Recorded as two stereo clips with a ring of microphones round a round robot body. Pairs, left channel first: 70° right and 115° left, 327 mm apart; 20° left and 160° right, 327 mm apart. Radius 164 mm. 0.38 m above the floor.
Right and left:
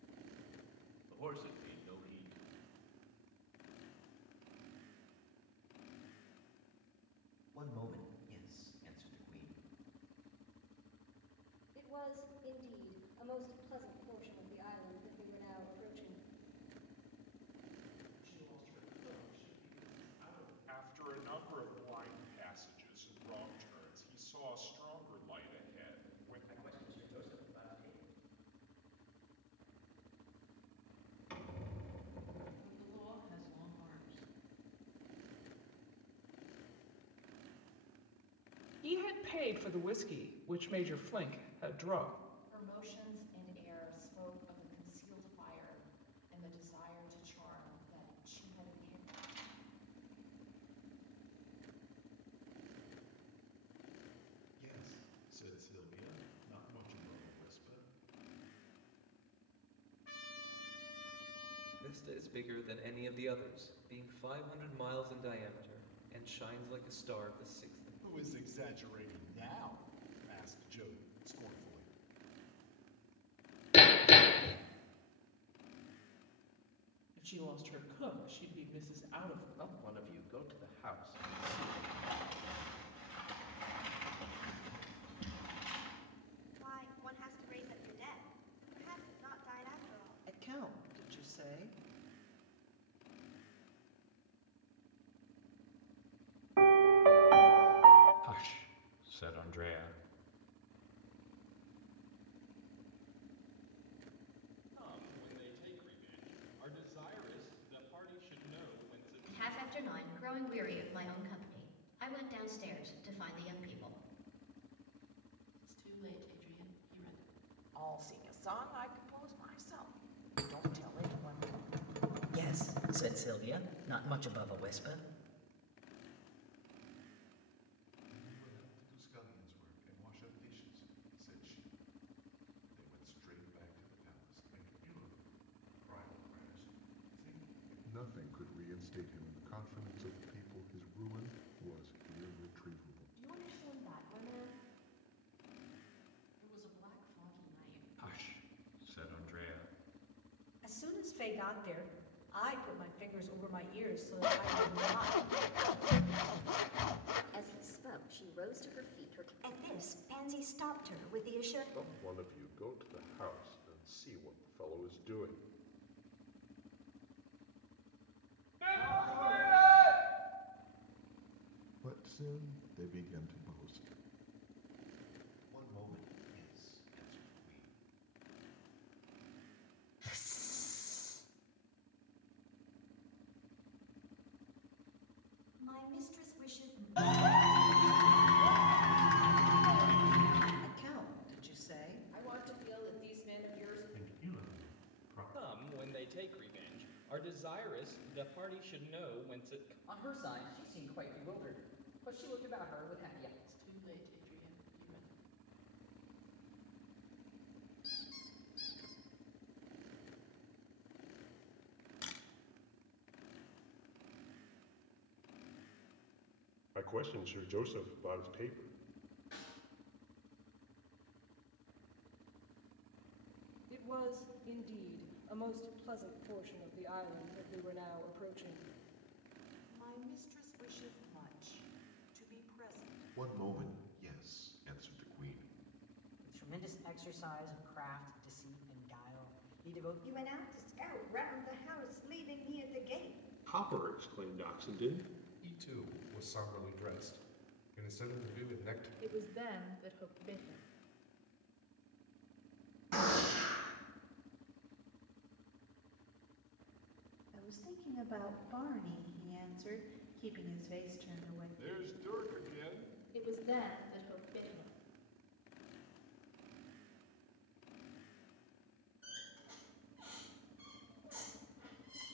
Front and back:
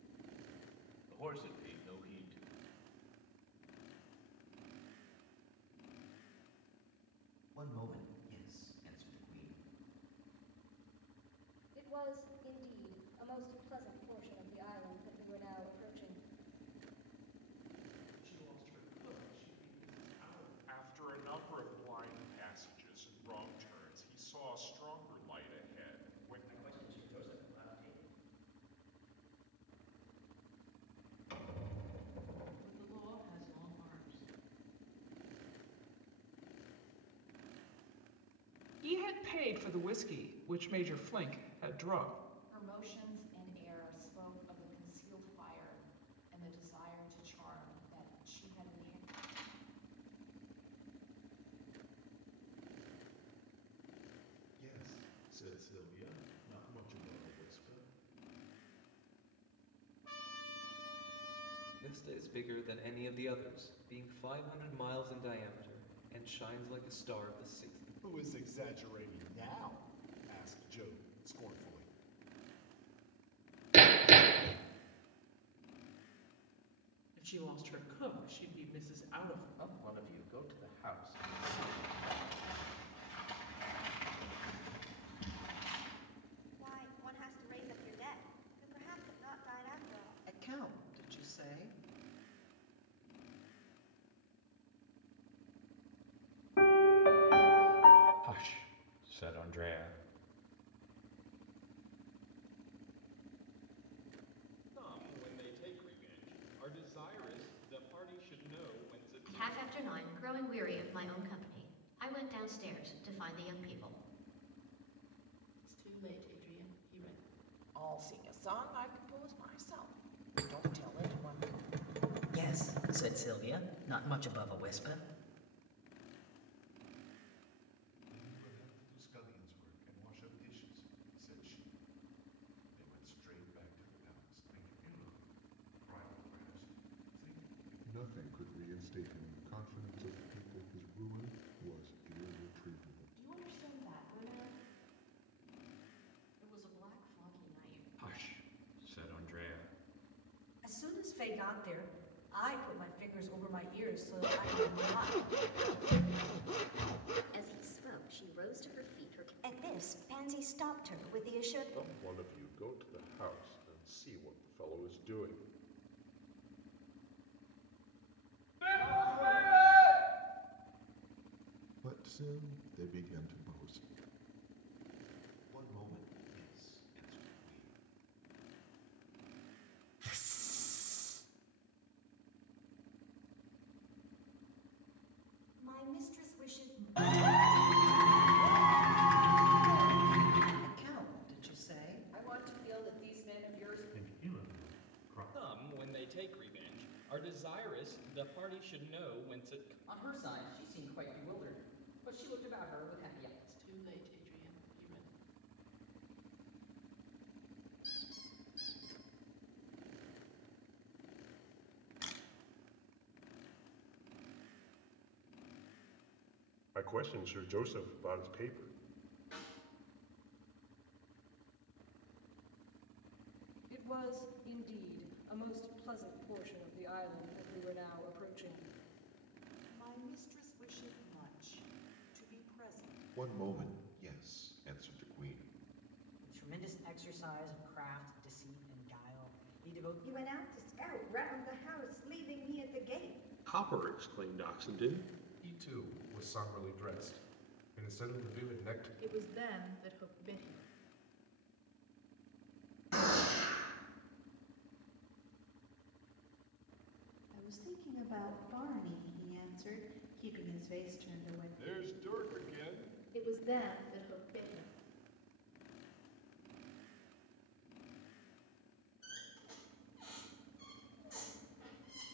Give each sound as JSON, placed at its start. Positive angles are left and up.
{"t": 1.1, "sound": "a man speaking", "azimuth_deg": 110, "distance_m": 1.5}
{"t": 7.5, "sound": "a man speaking", "azimuth_deg": 20, "distance_m": 3.0}
{"t": 11.8, "sound": "a woman speaking", "azimuth_deg": 5, "distance_m": 5.5}
{"t": 18.1, "sound": "a woman speaking", "azimuth_deg": 50, "distance_m": 7.0}
{"t": 20.7, "sound": "a man speaking", "azimuth_deg": 50, "distance_m": 3.0}
{"t": 26.5, "sound": "a man speaking", "azimuth_deg": 55, "distance_m": 7.0}
{"t": 31.3, "sound": "a squeak", "azimuth_deg": 20, "distance_m": 2.5}
{"t": 32.6, "sound": "a woman speaking", "azimuth_deg": -15, "distance_m": 6.5}
{"t": 38.8, "sound": "a woman speaking", "azimuth_deg": -170, "distance_m": 1.1}
{"t": 42.5, "sound": "a woman speaking", "azimuth_deg": 0, "distance_m": 7.5}
{"t": 49.1, "sound": "a pop", "azimuth_deg": 60, "distance_m": 3.5}
{"t": 54.6, "sound": "a man speaking", "azimuth_deg": -35, "distance_m": 6.0}
{"t": 60.0, "sound": "a trumpet", "azimuth_deg": -20, "distance_m": 6.5}
{"t": 61.8, "sound": "a man speaking", "azimuth_deg": 70, "distance_m": 1.3}
{"t": 68.0, "sound": "a man speaking", "azimuth_deg": 95, "distance_m": 1.7}
{"t": 73.7, "sound": "hammering", "azimuth_deg": -115, "distance_m": 0.6}
{"t": 77.2, "sound": "a woman speaking", "azimuth_deg": 40, "distance_m": 4.0}
{"t": 79.6, "sound": "a man speaking", "azimuth_deg": 20, "distance_m": 3.0}
{"t": 81.1, "sound": "crumpling", "azimuth_deg": 40, "distance_m": 5.5}
{"t": 86.6, "sound": "a woman speaking", "azimuth_deg": 90, "distance_m": 3.0}
{"t": 90.3, "sound": "a woman speaking", "azimuth_deg": 45, "distance_m": 2.0}
{"t": 96.6, "sound": "a piano", "azimuth_deg": 80, "distance_m": 0.6}
{"t": 98.2, "sound": "a man speaking", "azimuth_deg": -40, "distance_m": 1.3}
{"t": 104.8, "sound": "a man speaking", "azimuth_deg": 90, "distance_m": 2.5}
{"t": 109.2, "sound": "a woman speaking", "azimuth_deg": -5, "distance_m": 4.5}
{"t": 115.6, "sound": "a woman speaking", "azimuth_deg": -15, "distance_m": 5.0}
{"t": 117.8, "sound": "a woman speaking", "azimuth_deg": 140, "distance_m": 1.6}
{"t": 120.4, "sound": "a thud", "azimuth_deg": 145, "distance_m": 0.8}
{"t": 122.3, "sound": "a man speaking", "azimuth_deg": 65, "distance_m": 1.6}
{"t": 128.1, "sound": "a man speaking", "azimuth_deg": 25, "distance_m": 7.0}
{"t": 134.5, "sound": "a man speaking", "azimuth_deg": 45, "distance_m": 6.5}
{"t": 137.8, "sound": "a man speaking", "azimuth_deg": -155, "distance_m": 1.1}
{"t": 143.2, "sound": "a woman speaking", "azimuth_deg": 15, "distance_m": 3.0}
{"t": 146.4, "sound": "a woman speaking", "azimuth_deg": -10, "distance_m": 5.5}
{"t": 148.0, "sound": "a man speaking", "azimuth_deg": -25, "distance_m": 3.0}
{"t": 150.6, "sound": "a woman speaking", "azimuth_deg": 0, "distance_m": 3.5}
{"t": 154.2, "sound": "scissors", "azimuth_deg": -50, "distance_m": 0.5}
{"t": 157.3, "sound": "a woman speaking", "azimuth_deg": 5, "distance_m": 1.1}
{"t": 159.4, "sound": "a woman speaking", "azimuth_deg": 145, "distance_m": 1.7}
{"t": 161.7, "sound": "a man speaking", "azimuth_deg": 5, "distance_m": 1.1}
{"t": 168.6, "sound": "a shout", "azimuth_deg": 50, "distance_m": 2.5}
{"t": 171.8, "sound": "a man speaking", "azimuth_deg": -165, "distance_m": 1.0}
{"t": 175.5, "sound": "a man speaking", "azimuth_deg": -10, "distance_m": 6.5}
{"t": 180.0, "sound": "a hiss", "azimuth_deg": -140, "distance_m": 0.6}
{"t": 185.6, "sound": "a woman speaking", "azimuth_deg": -15, "distance_m": 7.5}
{"t": 187.0, "sound": "a clap", "azimuth_deg": -10, "distance_m": 3.5}
{"t": 190.6, "sound": "a woman speaking", "azimuth_deg": 10, "distance_m": 4.5}
{"t": 192.1, "sound": "a woman speaking", "azimuth_deg": 0, "distance_m": 6.5}
{"t": 193.9, "sound": "a man speaking", "azimuth_deg": -25, "distance_m": 3.0}
{"t": 195.3, "sound": "a man speaking", "azimuth_deg": 150, "distance_m": 1.3}
{"t": 199.9, "sound": "a man speaking", "azimuth_deg": 10, "distance_m": 2.5}
{"t": 203.4, "sound": "a woman speaking", "azimuth_deg": 30, "distance_m": 5.0}
{"t": 207.8, "sound": "a squeak", "azimuth_deg": -35, "distance_m": 2.5}
{"t": 212.0, "sound": "a camera shutter", "azimuth_deg": -15, "distance_m": 0.8}
{"t": 216.8, "sound": "a man speaking", "azimuth_deg": 130, "distance_m": 1.1}
{"t": 219.3, "sound": "a snare drum", "azimuth_deg": -10, "distance_m": 5.5}
{"t": 223.7, "sound": "a woman speaking", "azimuth_deg": 45, "distance_m": 1.9}
{"t": 229.7, "sound": "a woman speaking", "azimuth_deg": 65, "distance_m": 4.0}
{"t": 233.2, "sound": "a man speaking", "azimuth_deg": 125, "distance_m": 1.4}
{"t": 236.2, "sound": "a man speaking", "azimuth_deg": 10, "distance_m": 2.5}
{"t": 240.0, "sound": "a woman speaking", "azimuth_deg": -45, "distance_m": 3.0}
{"t": 243.5, "sound": "a man speaking", "azimuth_deg": 175, "distance_m": 1.5}
{"t": 245.4, "sound": "a man speaking", "azimuth_deg": -10, "distance_m": 3.5}
{"t": 249.0, "sound": "a woman speaking", "azimuth_deg": 165, "distance_m": 1.1}
{"t": 252.9, "sound": "a gunshot", "azimuth_deg": 75, "distance_m": 5.5}
{"t": 257.3, "sound": "a woman speaking", "azimuth_deg": 15, "distance_m": 1.9}
{"t": 261.6, "sound": "a man speaking", "azimuth_deg": 110, "distance_m": 2.5}
{"t": 263.1, "sound": "a woman speaking", "azimuth_deg": -35, "distance_m": 5.5}
{"t": 269.0, "sound": "a squeak", "azimuth_deg": 30, "distance_m": 7.5}